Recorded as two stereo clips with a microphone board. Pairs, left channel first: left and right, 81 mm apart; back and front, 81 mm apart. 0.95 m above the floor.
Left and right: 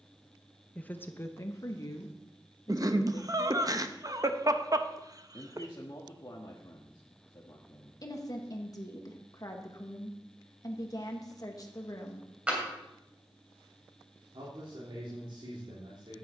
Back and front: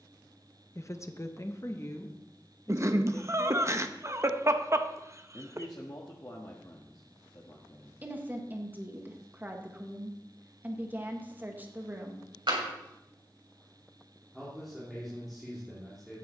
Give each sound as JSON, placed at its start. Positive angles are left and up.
{"t": 0.8, "sound": "a woman speaking", "azimuth_deg": 155, "distance_m": 0.7}
{"t": 2.7, "sound": "laughter", "azimuth_deg": -50, "distance_m": 0.7}
{"t": 5.3, "sound": "a man speaking", "azimuth_deg": 140, "distance_m": 1.2}
{"t": 8.0, "sound": "a woman speaking", "azimuth_deg": 60, "distance_m": 1.4}
{"t": 12.5, "sound": "tapping", "azimuth_deg": -15, "distance_m": 2.5}
{"t": 14.3, "sound": "a man speaking", "azimuth_deg": -90, "distance_m": 3.0}